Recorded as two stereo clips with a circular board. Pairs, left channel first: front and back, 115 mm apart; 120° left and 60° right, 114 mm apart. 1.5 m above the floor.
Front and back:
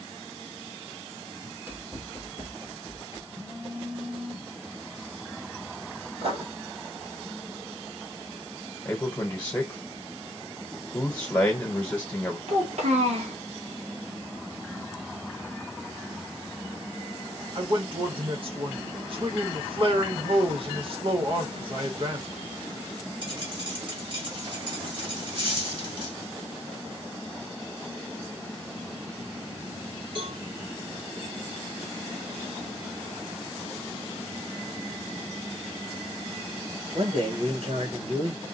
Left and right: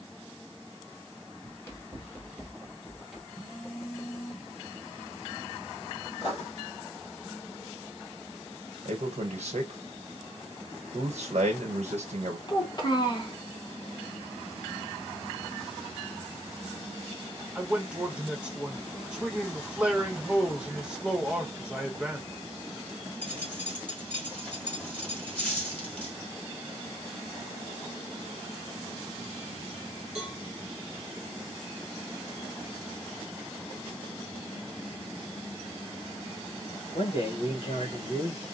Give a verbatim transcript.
April twenty-sixth. Who's slain and resisting a Papa. I went towards the next one, swinging the flaring hose in a slow arc as I advanced. One day we encountered a new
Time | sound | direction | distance
1.4 | running footsteps | 135° left | 1.5 m
3.3 | a phone buzzing | 150° right | 1.3 m
6.2 | writing | 155° left | 2.5 m
8.8 | a man speaking | 65° right | 1.0 m
12.5 | a child speaking | 170° left | 1.1 m
17.6 | a man speaking | 140° right | 1.0 m
23.2 | a dropped coin | 165° right | 1.8 m
30.1 | a cowbell | 145° right | 1.4 m
36.9 | a man speaking | 150° left | 1.2 m